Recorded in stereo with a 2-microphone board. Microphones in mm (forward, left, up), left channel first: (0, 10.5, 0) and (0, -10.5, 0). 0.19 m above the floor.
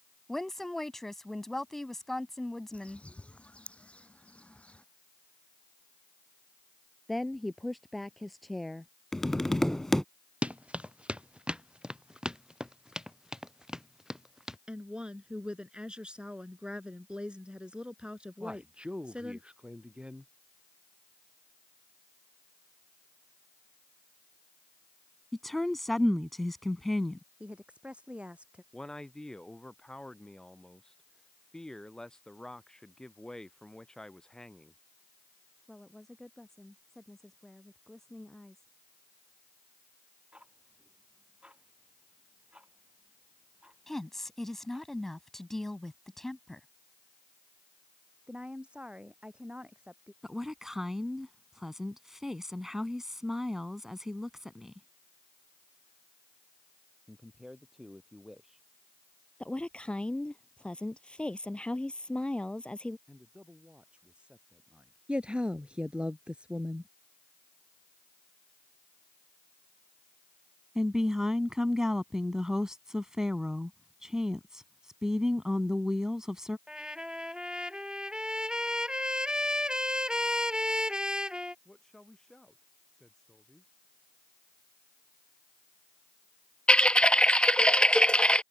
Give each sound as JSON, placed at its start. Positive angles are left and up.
{"t": 0.3, "sound": "a woman speaking", "side_deg": 15}
{"t": 2.7, "sound": "a bird", "side_deg": 75}
{"t": 7.1, "sound": "a woman speaking", "side_deg": 5}
{"t": 9.1, "sound": "tapping", "side_deg": 20}
{"t": 10.4, "sound": "running footsteps", "side_deg": -80}
{"t": 14.7, "sound": "a woman speaking", "side_deg": -50}
{"t": 18.4, "sound": "a man speaking", "side_deg": -50}
{"t": 25.3, "sound": "a woman speaking", "side_deg": 5}
{"t": 27.4, "sound": "a woman speaking", "side_deg": -70}
{"t": 28.7, "sound": "a man speaking", "side_deg": 35}
{"t": 35.7, "sound": "a woman speaking", "side_deg": 20}
{"t": 40.3, "sound": "ticking", "side_deg": -55}
{"t": 43.9, "sound": "a woman speaking", "side_deg": 15}
{"t": 48.3, "sound": "a woman speaking", "side_deg": -55}
{"t": 50.2, "sound": "a woman speaking", "side_deg": -20}
{"t": 57.1, "sound": "a man speaking", "side_deg": -20}
{"t": 59.4, "sound": "a woman speaking", "side_deg": 60}
{"t": 63.1, "sound": "a man speaking", "side_deg": -55}
{"t": 65.1, "sound": "a woman speaking", "side_deg": -55}
{"t": 70.8, "sound": "a woman speaking", "side_deg": -30}
{"t": 76.7, "sound": "a trumpet", "side_deg": -40}
{"t": 81.7, "sound": "a man speaking", "side_deg": 25}
{"t": 86.7, "sound": "typing on a keyboard", "side_deg": 55}